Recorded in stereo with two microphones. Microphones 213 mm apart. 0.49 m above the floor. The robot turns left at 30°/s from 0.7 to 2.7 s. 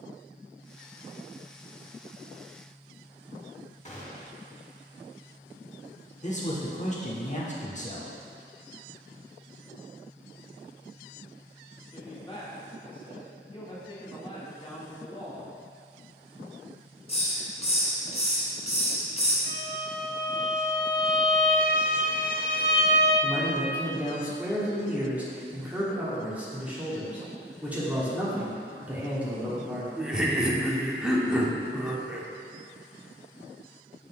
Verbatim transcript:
This was the question he asked himself. Give me back, he said. You have taken the ladder down from the wall. Money came down square in the ears and curved upwards to the shoulders, which had lost nothing but the hands on the lower part.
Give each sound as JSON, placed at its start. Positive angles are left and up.
{"t": 3.9, "sound": "a gunshot", "side_deg": 35, "distance_m": 1.1}
{"t": 6.2, "sound": "a man speaking", "side_deg": 35, "distance_m": 1.0}
{"t": 11.9, "sound": "a man speaking", "side_deg": 25, "distance_m": 1.0}
{"t": 17.1, "sound": "a hiss", "side_deg": 30, "distance_m": 1.1}
{"t": 19.5, "sound": "a violin", "side_deg": 65, "distance_m": 2.0}
{"t": 23.2, "sound": "a man speaking", "side_deg": -5, "distance_m": 1.3}
{"t": 30.0, "sound": "laughter", "side_deg": -5, "distance_m": 0.7}